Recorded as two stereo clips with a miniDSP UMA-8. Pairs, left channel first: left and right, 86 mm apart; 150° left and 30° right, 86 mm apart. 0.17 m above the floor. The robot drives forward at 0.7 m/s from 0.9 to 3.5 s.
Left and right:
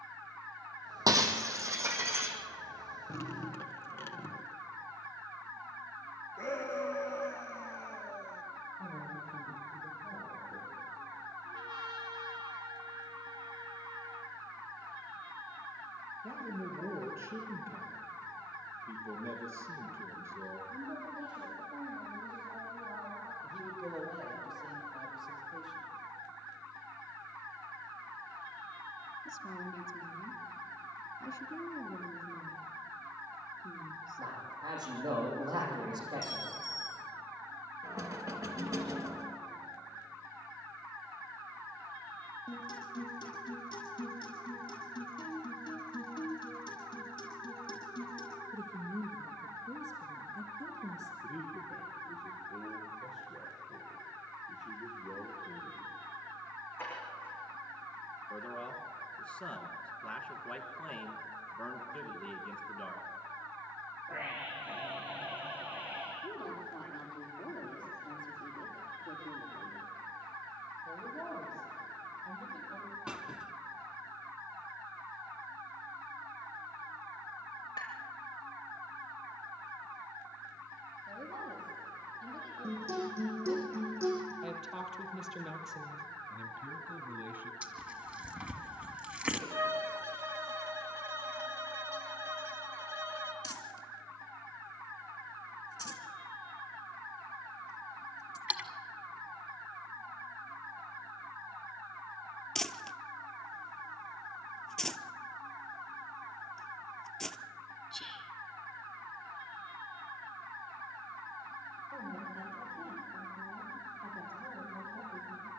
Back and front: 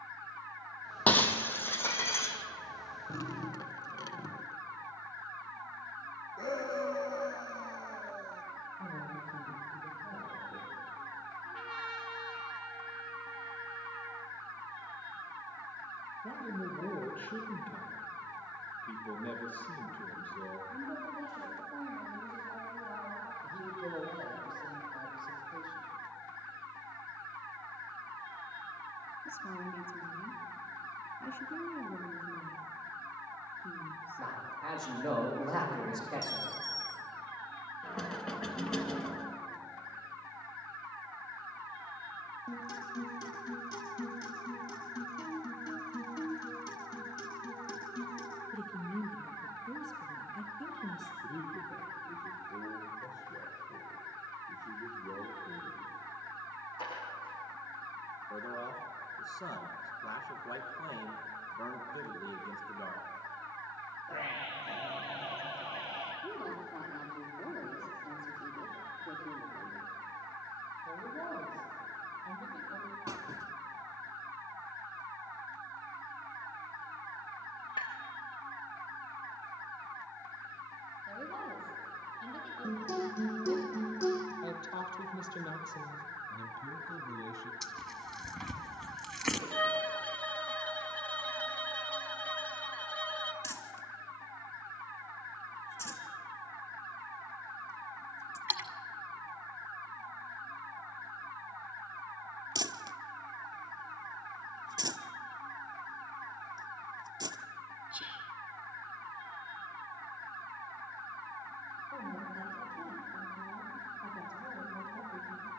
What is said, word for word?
Why in the world shouldn't I? People never seem to observe. He would go away at the same participation. His father needs money. I should marry a woman with money. Hmm. Now, as you know, laughter is better. Further off, the sun, a splash of white flame, burned vividly against the dark. You might have thought not to boys, answered Edith, good-humoredly. Very wise. And then the other... Very wise. And then the other... I have talked with Mister Maximum. An empirical relation... Oh, no, thank I can't, Grandfather. I've got to hurry like everything.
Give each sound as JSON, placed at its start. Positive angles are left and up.
{"t": 1.1, "sound": "breaking glass", "azimuth_deg": -135, "distance_m": 1.9}
{"t": 3.1, "sound": "dripping", "azimuth_deg": 125, "distance_m": 0.9}
{"t": 6.4, "sound": "a shout", "azimuth_deg": 140, "distance_m": 3.0}
{"t": 8.8, "sound": "a man speaking", "azimuth_deg": 170, "distance_m": 7.5}
{"t": 11.4, "sound": "a trumpet", "azimuth_deg": -115, "distance_m": 3.5}
{"t": 16.2, "sound": "a man speaking", "azimuth_deg": -140, "distance_m": 4.0}
{"t": 20.7, "sound": "a woman speaking", "azimuth_deg": -120, "distance_m": 7.5}
{"t": 23.4, "sound": "a man speaking", "azimuth_deg": -175, "distance_m": 7.0}
{"t": 29.2, "sound": "a woman speaking", "azimuth_deg": 100, "distance_m": 1.9}
{"t": 34.2, "sound": "a man speaking", "azimuth_deg": -125, "distance_m": 8.5}
{"t": 36.2, "sound": "a clink", "azimuth_deg": 125, "distance_m": 1.4}
{"t": 37.8, "sound": "knocking", "azimuth_deg": -130, "distance_m": 1.8}
{"t": 42.5, "sound": "a guitar", "azimuth_deg": 115, "distance_m": 6.5}
{"t": 48.5, "sound": "a woman speaking", "azimuth_deg": -125, "distance_m": 1.8}
{"t": 51.2, "sound": "a man speaking", "azimuth_deg": 180, "distance_m": 3.0}
{"t": 56.8, "sound": "dishes clattering", "azimuth_deg": 155, "distance_m": 6.0}
{"t": 58.3, "sound": "a man speaking", "azimuth_deg": 160, "distance_m": 2.0}
{"t": 64.1, "sound": "a scream", "azimuth_deg": -160, "distance_m": 8.5}
{"t": 66.2, "sound": "a woman speaking", "azimuth_deg": 110, "distance_m": 6.0}
{"t": 70.8, "sound": "a woman speaking", "azimuth_deg": 170, "distance_m": 7.5}
{"t": 73.1, "sound": "a squeak", "azimuth_deg": -15, "distance_m": 0.7}
{"t": 77.8, "sound": "tapping", "azimuth_deg": 125, "distance_m": 6.5}
{"t": 81.1, "sound": "a woman speaking", "azimuth_deg": -120, "distance_m": 7.0}
{"t": 82.6, "sound": "a guitar", "azimuth_deg": -150, "distance_m": 5.5}
{"t": 84.4, "sound": "a woman speaking", "azimuth_deg": -175, "distance_m": 4.0}
{"t": 86.3, "sound": "a man speaking", "azimuth_deg": -35, "distance_m": 1.4}
{"t": 87.6, "sound": "tearing paper", "azimuth_deg": -130, "distance_m": 1.7}
{"t": 89.5, "sound": "a violin", "azimuth_deg": -140, "distance_m": 1.5}
{"t": 93.4, "sound": "crumpling", "azimuth_deg": 105, "distance_m": 1.7}
{"t": 98.5, "sound": "a splash", "azimuth_deg": -45, "distance_m": 1.1}
{"t": 102.5, "sound": "crumpling", "azimuth_deg": 5, "distance_m": 0.6}
{"t": 107.9, "sound": "whispering", "azimuth_deg": 10, "distance_m": 1.1}
{"t": 111.9, "sound": "a woman speaking", "azimuth_deg": -155, "distance_m": 7.0}